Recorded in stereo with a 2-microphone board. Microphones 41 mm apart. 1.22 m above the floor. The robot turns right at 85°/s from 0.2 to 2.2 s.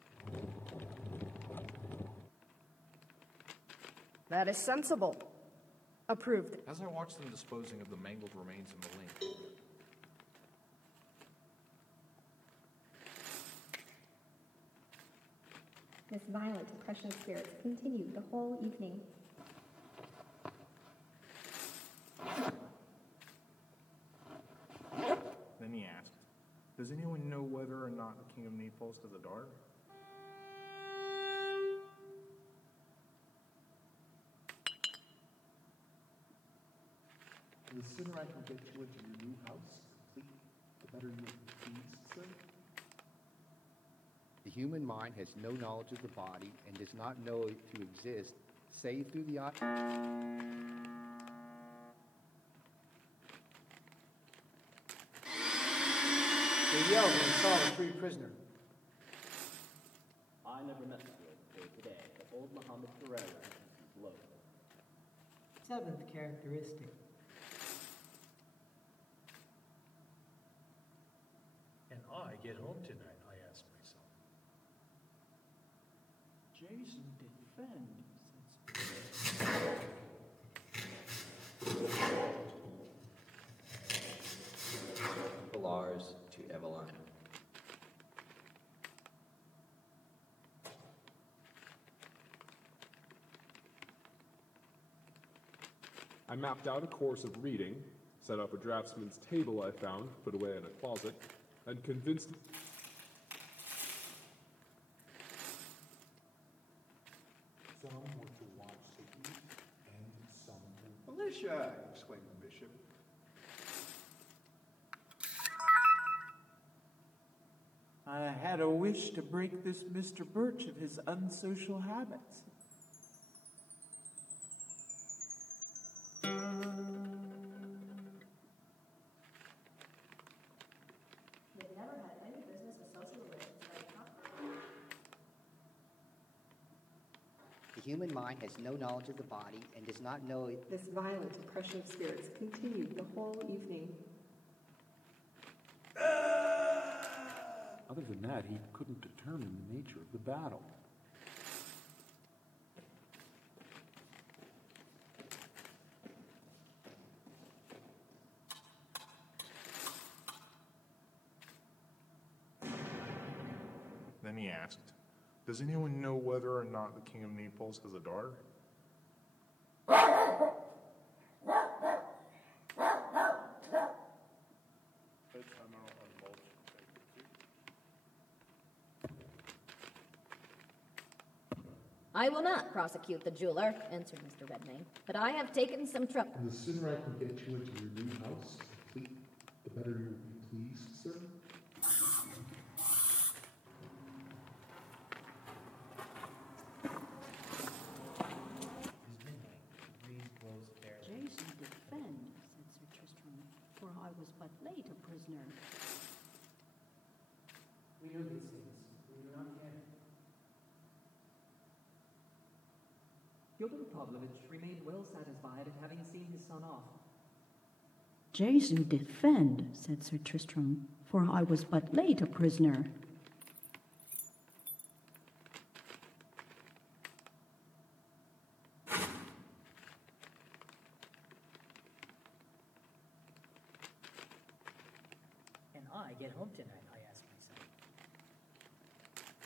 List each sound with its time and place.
4.3 s a woman speaking: 75° right (ahead or behind), 0.6 m
6.7 s a man speaking: 15° right (ahead or behind), 1.0 m
9.2 s a cowbell: 10° left (ahead or behind), 3.5 m
13.7 s a finger snap: 30° right (ahead or behind), 2 m
16.1 s a woman speaking: 60° right (ahead or behind), 1.8 m
19.4 s a zipper: 20° right (ahead or behind), 1.0 m
25.6 s a man speaking: 50° left (ahead or behind), 0.9 m
29.9 s a violin: 50° right (ahead or behind), 8 m
34.7 s a clink: 5° right (ahead or behind), 0.5 m
37.7 s a man speaking: 70° right (ahead or behind), 2.0 m
44.5 s a man speaking: 35° right (ahead or behind), 0.5 m
49.6 s a piano: 20° left (ahead or behind), 1.5 m
55.2 s a blender: 20° right (ahead or behind), 1.8 m
56.7 s a man speaking: 40° left (ahead or behind), 1.5 m
60.4 s a man speaking: 80° right, 2.5 m
65.6 s a man speaking: 30° left (ahead or behind), 3 m
71.9 s a man speaking: 25° left (ahead or behind), 2.5 m
76.5 s a woman speaking: 30° right (ahead or behind), 3 m
78.7 s chopping: centre (ahead or behind), 9.5 m
85.5 s a man speaking: 20° right (ahead or behind), 4 m
90.6 s a microwave: 60° right (ahead or behind), 4 m
96.3 s a man speaking: 45° left (ahead or behind), 0.7 m
102.4 s a crack: 50° right (ahead or behind), 9.5 m
107.7 s a man speaking: 85° right, 3 m
111.1 s a man speaking: 10° right (ahead or behind), 3.5 m
114.9 s a camera shutter: 25° right (ahead or behind), 0.6 m
118.1 s a woman speaking: 70° right (ahead or behind), 1.3 m
122.6 s a chime: 85° right, 1.9 m
126.2 s a guitar: 45° left (ahead or behind), 1.0 m
131.5 s a woman speaking: 90° right, 10 m
134.1 s dishes clattering: 60° right (ahead or behind), 8.5 m
137.8 s a man speaking: 20° left (ahead or behind), 0.9 m
140.7 s a woman speaking: 80° right, 3 m
145.9 s a shout: 5° left (ahead or behind), 4 m
147.9 s a man speaking: 45° right (ahead or behind), 1.0 m
152.8 s footsteps: 45° right (ahead or behind), 5 m; by 158.2 s 60° right (ahead or behind), 10 m
158.5 s cutlery clinking: 65° right (ahead or behind), 3.5 m
162.6 s an explosion: 70° right (ahead or behind), 1.8 m
164.2 s a man speaking: 10° left (ahead or behind), 0.9 m
169.9 s a dog barking: 45° right (ahead or behind), 0.9 m
175.3 s hammering: 50° right (ahead or behind), 1.6 m
182.1 s a woman speaking: 20° left (ahead or behind), 0.7 m
186.3 s a man speaking: 25° left (ahead or behind), 3.5 m
191.8 s a scream: 25° right (ahead or behind), 3 m
193.7 s footsteps: 5° left (ahead or behind), 7 m; by 198.9 s 15° left (ahead or behind), 1.4 m
199.0 s a man speaking: 15° left (ahead or behind), 6.5 m
201.0 s a woman speaking: 25° right (ahead or behind), 1.7 m
208.0 s a man speaking: 70° right (ahead or behind), 6 m
213.6 s a man speaking: 75° right (ahead or behind), 2.0 m
218.3 s a woman speaking: 25° left (ahead or behind), 0.5 m
223.4 s keys jangling: 40° right (ahead or behind), 1.3 m
228.9 s a whoosh: 65° right (ahead or behind), 1.9 m
235.7 s a man speaking: 80° right, 1.5 m